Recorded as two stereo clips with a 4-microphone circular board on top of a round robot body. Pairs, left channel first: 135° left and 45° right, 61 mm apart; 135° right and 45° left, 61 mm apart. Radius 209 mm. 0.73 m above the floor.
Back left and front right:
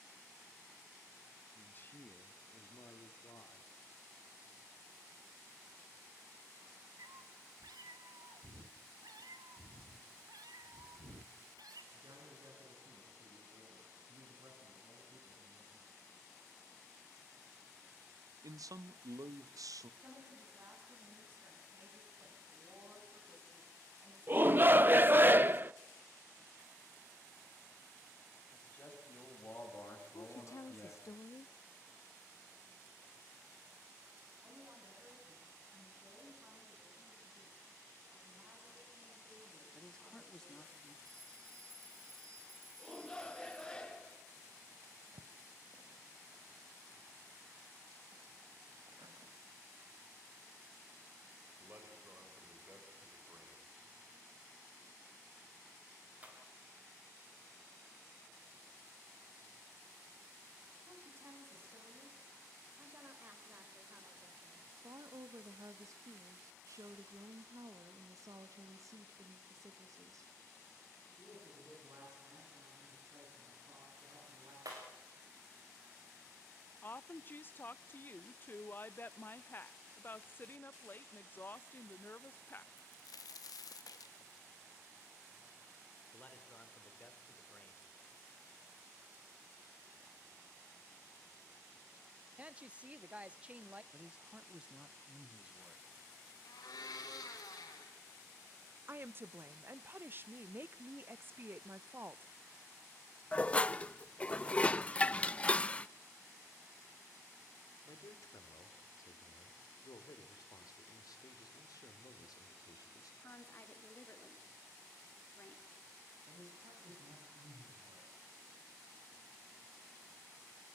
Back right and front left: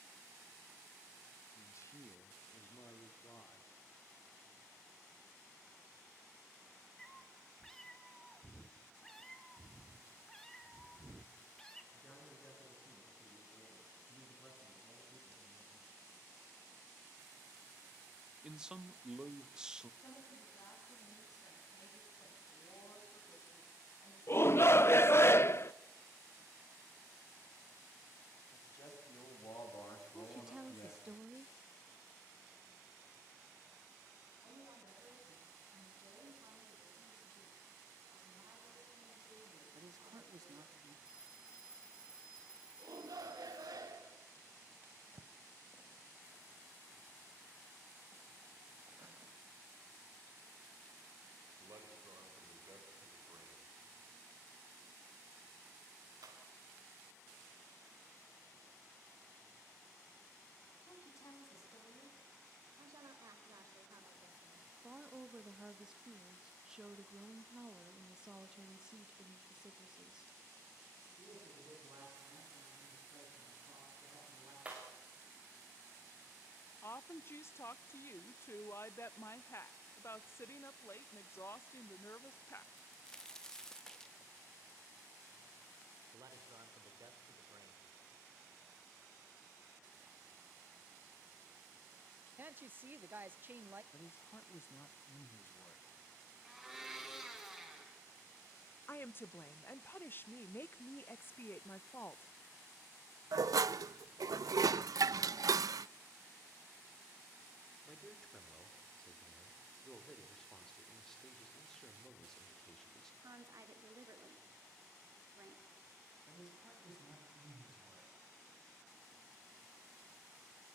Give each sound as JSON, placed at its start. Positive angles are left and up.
{"t": 1.6, "sound": "a man speaking", "azimuth_deg": -170, "distance_m": 1.2}
{"t": 7.0, "sound": "a cat meowing", "azimuth_deg": -55, "distance_m": 1.2}
{"t": 11.9, "sound": "a man speaking", "azimuth_deg": -65, "distance_m": 8.5}
{"t": 18.4, "sound": "a man speaking", "azimuth_deg": -35, "distance_m": 1.1}
{"t": 20.0, "sound": "a woman speaking", "azimuth_deg": -100, "distance_m": 7.0}
{"t": 24.3, "sound": "a shout", "azimuth_deg": -95, "distance_m": 0.7}
{"t": 28.5, "sound": "a man speaking", "azimuth_deg": -160, "distance_m": 6.5}
{"t": 30.1, "sound": "a woman speaking", "azimuth_deg": 125, "distance_m": 0.7}
{"t": 34.4, "sound": "a woman speaking", "azimuth_deg": 15, "distance_m": 10.0}
{"t": 39.8, "sound": "a man speaking", "azimuth_deg": 55, "distance_m": 2.0}
{"t": 41.0, "sound": "a bell", "azimuth_deg": -35, "distance_m": 9.0}
{"t": 42.8, "sound": "a shout", "azimuth_deg": 55, "distance_m": 3.5}
{"t": 44.8, "sound": "a drawer", "azimuth_deg": -15, "distance_m": 1.1}
{"t": 51.6, "sound": "a man speaking", "azimuth_deg": 10, "distance_m": 5.5}
{"t": 56.2, "sound": "breaking glass", "azimuth_deg": 20, "distance_m": 3.5}
{"t": 60.9, "sound": "a woman speaking", "azimuth_deg": -100, "distance_m": 6.0}
{"t": 62.8, "sound": "a woman speaking", "azimuth_deg": 15, "distance_m": 3.5}
{"t": 64.8, "sound": "a woman speaking", "azimuth_deg": -35, "distance_m": 1.8}
{"t": 71.1, "sound": "a man speaking", "azimuth_deg": -5, "distance_m": 9.5}
{"t": 74.7, "sound": "breaking glass", "azimuth_deg": -25, "distance_m": 6.5}
{"t": 76.8, "sound": "a woman speaking", "azimuth_deg": -175, "distance_m": 0.7}
{"t": 82.8, "sound": "a crack", "azimuth_deg": 145, "distance_m": 0.9}
{"t": 86.1, "sound": "a man speaking", "azimuth_deg": 65, "distance_m": 3.5}
{"t": 92.4, "sound": "a woman speaking", "azimuth_deg": 10, "distance_m": 0.9}
{"t": 93.9, "sound": "a man speaking", "azimuth_deg": -115, "distance_m": 1.1}
{"t": 96.5, "sound": "a blender", "azimuth_deg": 130, "distance_m": 3.5}
{"t": 98.9, "sound": "a woman speaking", "azimuth_deg": -90, "distance_m": 0.6}
{"t": 103.3, "sound": "dishes clattering", "azimuth_deg": 65, "distance_m": 0.5}
{"t": 107.8, "sound": "a man speaking", "azimuth_deg": 140, "distance_m": 2.5}
{"t": 113.2, "sound": "a woman speaking", "azimuth_deg": 85, "distance_m": 3.0}
{"t": 116.3, "sound": "a man speaking", "azimuth_deg": -40, "distance_m": 6.5}